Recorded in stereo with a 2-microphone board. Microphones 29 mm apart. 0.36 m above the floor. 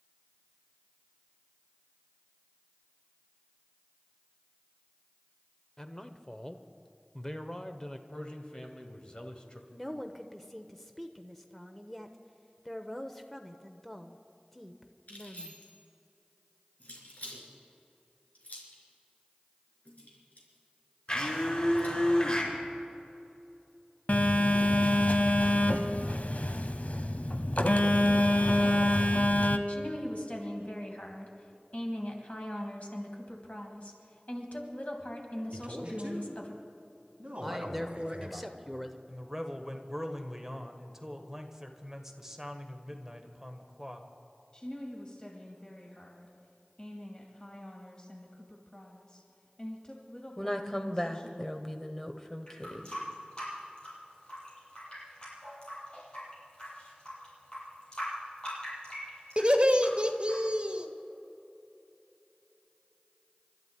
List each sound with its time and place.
5.8 s a man speaking: 20° left (ahead or behind), 0.8 m
8.1 s a man speaking: 30° left (ahead or behind), 1.9 m
9.7 s a woman speaking: 10° left (ahead or behind), 0.8 m
15.1 s keys jangling: 55° left (ahead or behind), 4 m
21.1 s a blender: 45° left (ahead or behind), 5.5 m
24.1 s a phone buzzing: 55° left (ahead or behind), 0.9 m
29.7 s a woman speaking: 50° left (ahead or behind), 3 m
35.5 s a man speaking: 40° right (ahead or behind), 3.5 m
37.4 s a man speaking: centre (ahead or behind), 0.9 m
39.1 s a man speaking: 15° right (ahead or behind), 1.4 m
44.5 s a woman speaking: 30° left (ahead or behind), 1.9 m
50.4 s a woman speaking: 15° left (ahead or behind), 1.3 m
52.5 s a running tap: 30° left (ahead or behind), 6.5 m
59.4 s laughter: 35° right (ahead or behind), 1.3 m